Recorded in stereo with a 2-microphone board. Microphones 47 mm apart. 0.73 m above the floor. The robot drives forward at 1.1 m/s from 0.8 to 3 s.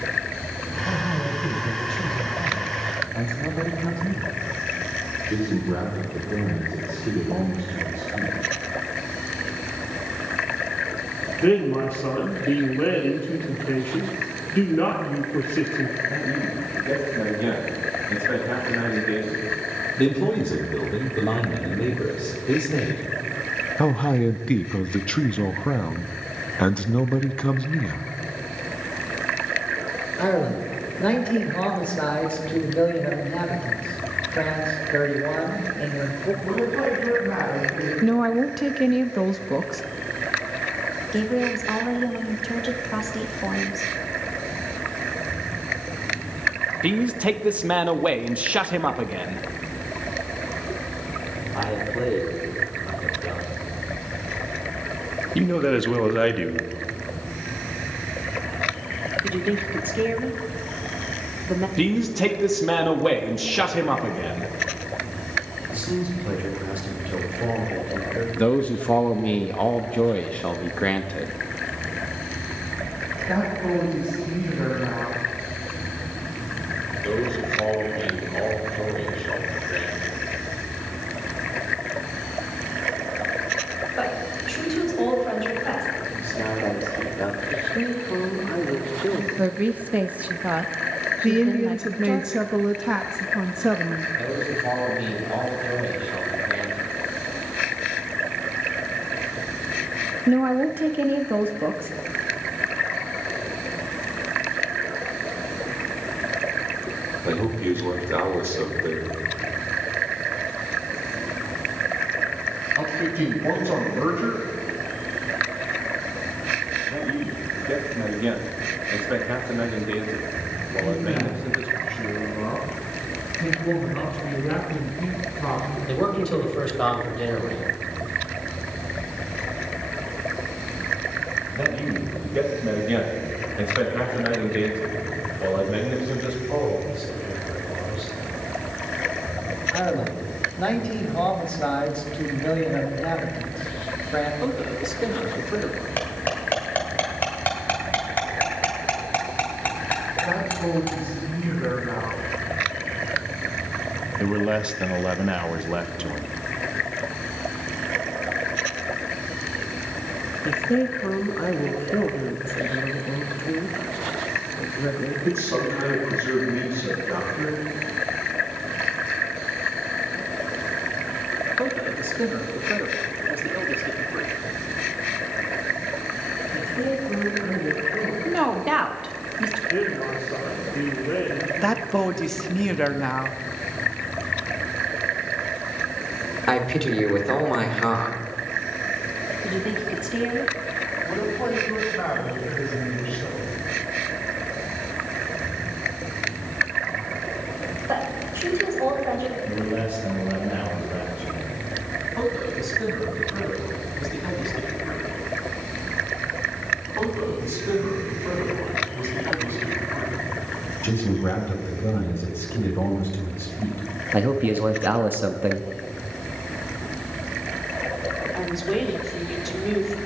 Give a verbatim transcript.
And somebody comes in. Jason grabbed at the thing as it skidded almost to his feet. Then, my son, being led into temptation, do not you persist in Yes, uh, yeah. And spent half the night in basement. The employees of the building, the linemen and laborers, they say, how high and deep are the trees all crowned, and nobody comes near. Ireland, nineteen homicides to a million of inhabitants. France, thirty-one, England, No, I won't take any of those books. Gabriel is already among turgid prostate forms. Please take this man away and shut him up again. I have played. I have done. You know that as well as I do. Did you think you could scare me? Please take this man away and shut him up again. It seems pleasure lasting until the fall. Those who follow me, all joy shall be granted. That boat is eager now. Those who follow me, all joy shall be granted. But true to his old friend's request. For a brief space, she thought. The Indians have made several attacks upon settlement. Those who follow me, all joy shall be granted. No, I won't take any of those books. I hope you've left Alice out there. Up fifteen points on the merger? Not you. Yes, not again. I spent half the night in danger. While I've been absent this sure Take woman ought to be wrapped in pink cotton. They worked until the first gong for dinner rang. Not you. Yes, not again. I spent half the night in danger. While I've magnificent as pearls. Ireland, nineteen homicides to a million of inhabitants. France. Oh, the, the spin house with Twitter. That boat is nearer now. There were less than eleven hours left to him. If they come, I will kill them, said the little oak tree. It's some kind of preserved meat, sir, Doctor. Oh, the, the spinner of the Twitter one was the eldest of the three. If they come, I will kill them. No doubt. Mister Good, my son, be ready. That boat is nearer now. I pity you with all my heart. Did you think you could scare me? Would have played good battle if his name were so. But true to his old friendship. There were less than eleven hours left to him. Oh, the, the spinner of the Twitter one was the eldest of the three. Oh, the, the spinner of the Twitter one was the eldest of the three. Jason grabbed up the gun as it skidded almost to his feet. I hope he has left Alice something. I was waiting for you to move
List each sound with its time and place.
0.8 s a man speaking: 10° left (ahead or behind), 4 m; by 4.4 s 25° left (ahead or behind), 2 m
5.3 s a man speaking: 75° right (ahead or behind), 1.9 m
11.4 s a man speaking: 40° left (ahead or behind), 1.6 m
16.1 s a man speaking: 65° right (ahead or behind), 5 m
20.0 s a man speaking: 25° left (ahead or behind), 1.6 m
23.8 s a man speaking: 25° left (ahead or behind), 0.5 m
30.2 s a man speaking: 25° left (ahead or behind), 2 m
36.4 s a man speaking: 60° right (ahead or behind), 7 m
38.0 s a woman speaking: centre (ahead or behind), 0.6 m
41.1 s a woman speaking: centre (ahead or behind), 1.2 m
46.8 s a man speaking: 30° right (ahead or behind), 0.5 m
51.5 s a man speaking: 20° right (ahead or behind), 6.5 m
55.4 s a man speaking: 5° left (ahead or behind), 0.8 m
59.2 s a woman speaking: 40° right (ahead or behind), 1.2 m
61.8 s a man speaking: 5° left (ahead or behind), 1.0 m
65.7 s a man speaking: 40° right (ahead or behind), 2 m
68.4 s a man speaking: 30° left (ahead or behind), 0.6 m
73.3 s a man speaking: 40° right (ahead or behind), 4 m
77.0 s a man speaking: 15° left (ahead or behind), 3.5 m
84.0 s a woman speaking: 5° left (ahead or behind), 4 m
86.1 s a man speaking: 50° left (ahead or behind), 1.4 m
87.5 s a woman speaking: 50° left (ahead or behind), 1.9 m
89.4 s a woman speaking: 35° right (ahead or behind), 0.6 m
91.2 s a woman speaking: 20° right (ahead or behind), 0.5 m
94.2 s a man speaking: 35° right (ahead or behind), 3.5 m
100.3 s a woman speaking: 50° right (ahead or behind), 0.8 m
107.2 s a man speaking: 60° right (ahead or behind), 2 m
112.8 s a man speaking: 60° right (ahead or behind), 5 m
116.9 s a man speaking: 40° right (ahead or behind), 1.5 m
120.8 s a man speaking: 25° left (ahead or behind), 6 m
125.9 s a man speaking: 15° left (ahead or behind), 2.5 m
131.6 s a man speaking: 35° right (ahead or behind), 4 m
136.5 s a man speaking: 20° right (ahead or behind), 4.5 m
139.7 s a man speaking: 25° left (ahead or behind), 1.8 m
144.4 s a man speaking: 15° right (ahead or behind), 1.6 m
146.0 s cutlery clinking: 40° left (ahead or behind), 2.0 m
150.2 s a man speaking: 60° right (ahead or behind), 6.5 m
154.2 s a man speaking: 20° right (ahead or behind), 0.6 m
160.4 s a woman speaking: 55° left (ahead or behind), 0.9 m
165.2 s a man speaking: 80° right, 4 m
171.6 s a man speaking: 50° right (ahead or behind), 1.3 m
176.5 s a woman speaking: 80° right, 7 m
178.2 s a woman speaking: 20° right (ahead or behind), 1.2 m
179.7 s a man speaking: 65° left (ahead or behind), 2 m
181.6 s a man speaking: 10° left (ahead or behind), 0.7 m
186.5 s a man speaking: 10° left (ahead or behind), 1.4 m
189.4 s a woman speaking: 20° right (ahead or behind), 0.9 m
191.0 s a man speaking: 30° left (ahead or behind), 4 m
197.9 s a woman speaking: 80° right, 3 m
199.4 s a man speaking: 45° right (ahead or behind), 4 m
202.2 s a man speaking: 5° right (ahead or behind), 4.5 m
207.0 s a man speaking: 80° right, 4.5 m
210.8 s a man speaking: 65° left (ahead or behind), 3 m
214.1 s a man speaking: 45° right (ahead or behind), 0.7 m
218.3 s a woman speaking: 5° right (ahead or behind), 1.9 m